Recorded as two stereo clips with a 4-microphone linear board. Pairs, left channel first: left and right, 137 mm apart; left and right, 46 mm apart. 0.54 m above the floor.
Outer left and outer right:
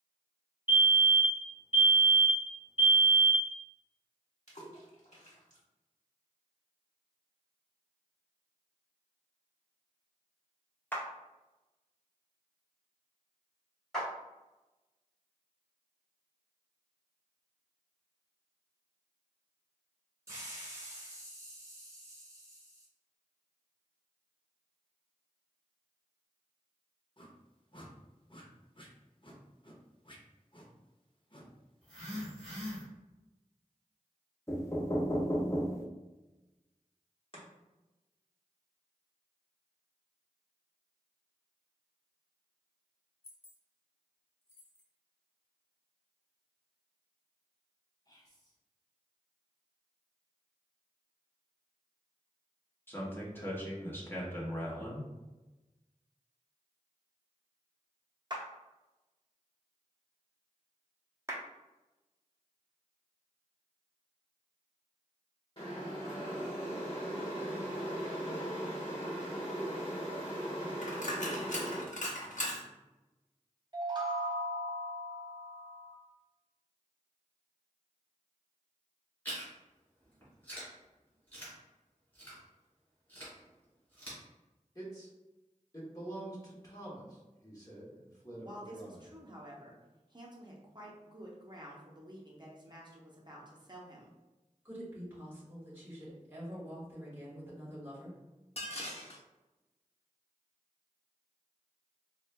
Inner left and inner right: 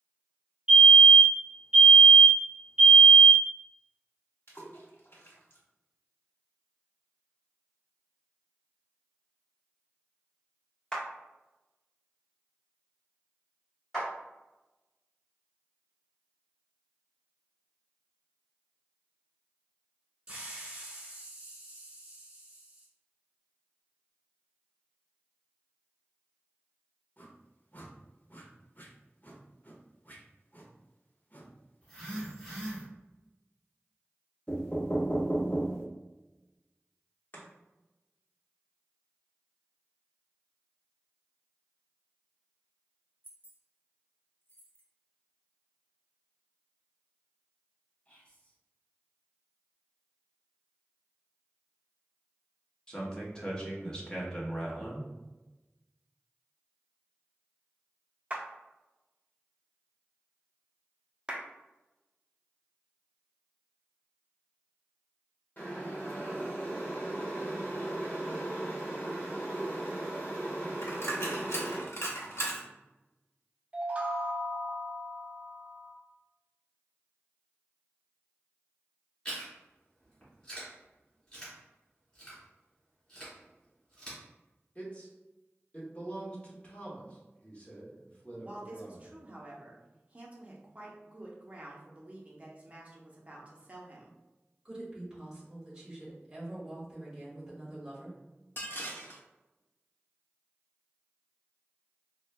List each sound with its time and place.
0.7 s a fire alarm: 20° right (ahead or behind), 1.6 m
4.5 s a splash: 55° left (ahead or behind), 1.2 m
10.9 s a clap: 15° left (ahead or behind), 0.6 m
13.9 s a clap: 5° left (ahead or behind), 1.7 m
20.3 s a hiss: 20° right (ahead or behind), 1.0 m
27.2 s a whoosh: 35° left (ahead or behind), 0.5 m
31.8 s a phone buzzing: 5° left (ahead or behind), 1.8 m
34.5 s knocking: 20° left (ahead or behind), 0.5 m
37.3 s chopping: 40° left (ahead or behind), 0.9 m
43.2 s keys jangling: 45° left (ahead or behind), 0.9 m
48.0 s whispering: 30° left (ahead or behind), 1.0 m
52.9 s a man speaking: 15° left (ahead or behind), 0.8 m
58.3 s a clap: 30° right (ahead or behind), 0.7 m
61.3 s a clap: 20° right (ahead or behind), 0.6 m
65.6 s boiling: 40° left (ahead or behind), 1.2 m
70.8 s a dropped coin: 65° left (ahead or behind), 0.8 m
73.7 s a chime: 30° right (ahead or behind), 0.5 m
79.2 s chewing: 15° left (ahead or behind), 1.9 m
84.8 s a man speaking: 25° left (ahead or behind), 1.0 m
88.4 s a woman speaking: 30° right (ahead or behind), 0.7 m
94.7 s a woman speaking: 15° right (ahead or behind), 1.6 m
98.6 s dishes clattering: 50° left (ahead or behind), 0.6 m